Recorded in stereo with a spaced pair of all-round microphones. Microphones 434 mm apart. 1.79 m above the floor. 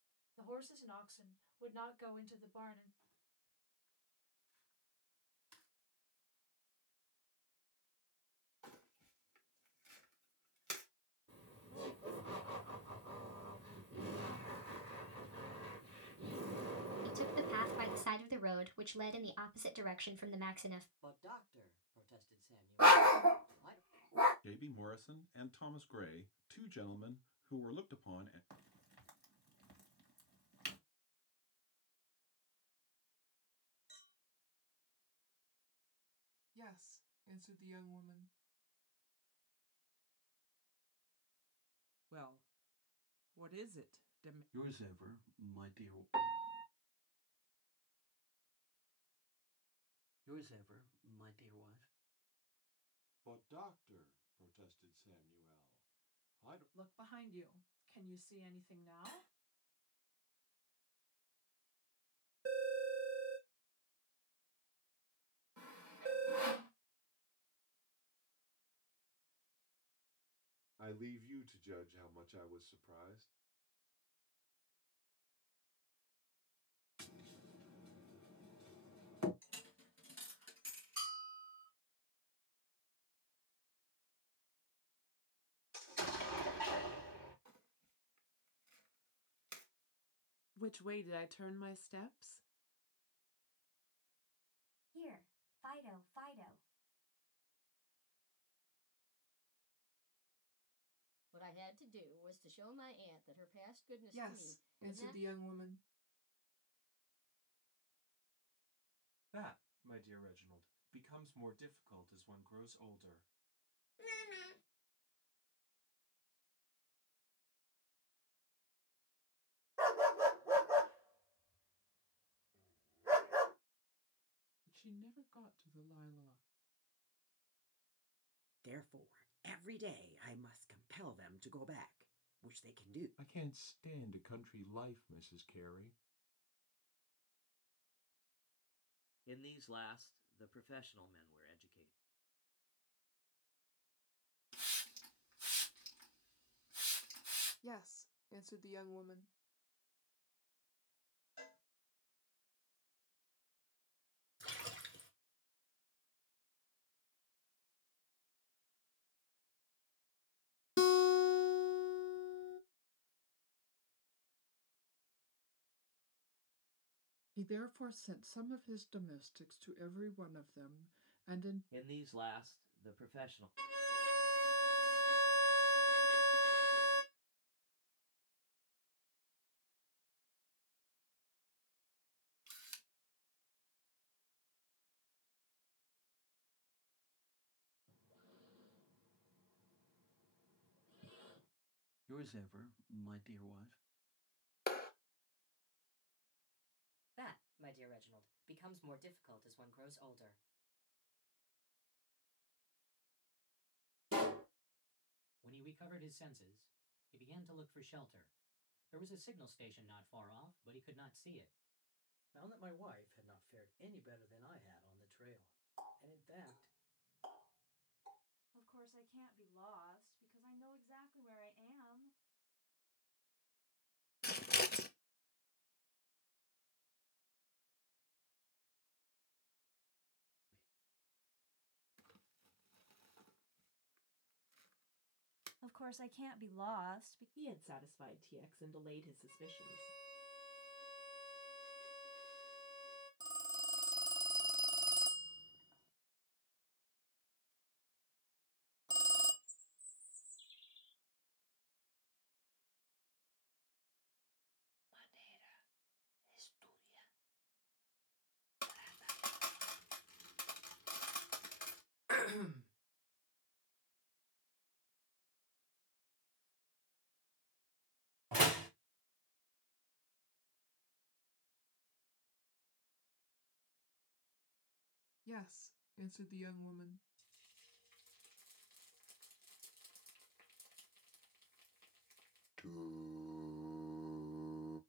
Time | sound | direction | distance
0.4 | a woman speaking | 50° right (ahead or behind) | 3 m
3.0 | crumpling | 60° right (ahead or behind) | 3.5 m
8.6 | crumpling | 45° right (ahead or behind) | 1.9 m
11.3 | laughter | 25° right (ahead or behind) | 1.3 m
17.0 | a woman speaking | 40° right (ahead or behind) | 1.4 m
21.0 | a man speaking | 55° right (ahead or behind) | 1.8 m
22.8 | a dog barking | 40° right (ahead or behind) | 1.9 m
24.4 | a man speaking | 30° left (ahead or behind) | 0.9 m
28.5 | a crack | 60° right (ahead or behind) | 1.7 m
33.9 | a clink | 60° right (ahead or behind) | 1.9 m
36.5 | a woman speaking | 85° right | 2.0 m
42.1 | a woman speaking | 40° right (ahead or behind) | 0.6 m
44.5 | a man speaking | 60° right (ahead or behind) | 1.4 m
46.1 | a piano | 25° right (ahead or behind) | 2.5 m
50.3 | a man speaking | 35° right (ahead or behind) | 1.4 m
53.2 | a man speaking | 45° right (ahead or behind) | 1.8 m
56.7 | a woman speaking | 55° right (ahead or behind) | 2.5 m
59.0 | cutlery clinking | 50° right (ahead or behind) | 1.7 m
62.5 | a phone ringing | 30° right (ahead or behind) | 1.8 m
65.6 | sawing | 45° right (ahead or behind) | 2 m
70.8 | a man speaking | 35° right (ahead or behind) | 1.2 m
77.0 | tapping | 40° right (ahead or behind) | 2.5 m
79.4 | a dropped coin | 30° right (ahead or behind) | 3 m
81.0 | a bell | 40° right (ahead or behind) | 3 m
85.7 | an explosion | 65° right (ahead or behind) | 3.5 m
87.5 | crumpling | 40° right (ahead or behind) | 1.1 m
90.6 | a woman speaking | 35° left (ahead or behind) | 0.6 m
94.9 | a woman speaking | 60° right (ahead or behind) | 3.5 m
101.3 | a woman speaking | 45° right (ahead or behind) | 1.1 m
104.1 | a woman speaking | 45° right (ahead or behind) | 1.2 m
109.3 | a man speaking | 70° right (ahead or behind) | 1.2 m
114.0 | a child speaking | 25° left (ahead or behind) | 0.6 m
119.8 | a dog barking | 5° right (ahead or behind) | 1.6 m
124.7 | a woman speaking | 35° right (ahead or behind) | 1.6 m
128.6 | a woman speaking | 25° right (ahead or behind) | 0.7 m
133.2 | a man speaking | 40° left (ahead or behind) | 0.9 m
139.3 | a man speaking | 35° left (ahead or behind) | 0.6 m
144.5 | a hiss | 40° right (ahead or behind) | 3 m
147.6 | a woman speaking | 10° left (ahead or behind) | 0.6 m
151.4 | a cowbell | 40° right (ahead or behind) | 3.5 m
154.4 | a splash | 25° right (ahead or behind) | 1.1 m
160.8 | a guitar | 30° left (ahead or behind) | 0.5 m
167.4 | a woman speaking | 30° right (ahead or behind) | 0.8 m
171.7 | a man speaking | 75° right (ahead or behind) | 0.8 m
173.6 | a violin | 30° right (ahead or behind) | 1.3 m
182.5 | a camera shutter | 40° right (ahead or behind) | 1.0 m
187.9 | breathing | 50° right (ahead or behind) | 1.8 m
192.1 | a man speaking | centre (ahead or behind) | 1.0 m
194.7 | a clap | 20° left (ahead or behind) | 0.7 m
197.2 | a man speaking | 70° right (ahead or behind) | 1.6 m
204.1 | a pop | 30° right (ahead or behind) | 3 m
205.4 | a man speaking | 65° right (ahead or behind) | 2.5 m
212.3 | a man speaking | 55° right (ahead or behind) | 1.9 m
215.8 | a running tap | 35° right (ahead or behind) | 2.5 m
218.5 | a woman speaking | 45° right (ahead or behind) | 3 m
224.2 | scissors | 25° left (ahead or behind) | 0.6 m
230.5 | whispering | 5° left (ahead or behind) | 0.9 m
232.0 | crumpling | 40° right (ahead or behind) | 0.6 m
235.6 | a woman speaking | 65° right (ahead or behind) | 0.6 m
237.4 | a woman speaking | 30° right (ahead or behind) | 2.5 m
239.3 | a violin | 25° right (ahead or behind) | 1.8 m
243.2 | a phone ringing | 10° right (ahead or behind) | 0.9 m
249.4 | a bird | 30° right (ahead or behind) | 1.6 m
254.9 | whispering | 80° right | 1.2 m
258.6 | a dropped coin | 20° left (ahead or behind) | 1.1 m
262.1 | throat clearing | 40° right (ahead or behind) | 1.9 m
268.3 | a door slam | 55° right (ahead or behind) | 2.5 m
275.3 | a woman speaking | 35° left (ahead or behind) | 0.6 m
277.2 | frying | 20° right (ahead or behind) | 2 m
282.6 | singing | centre (ahead or behind) | 1.0 m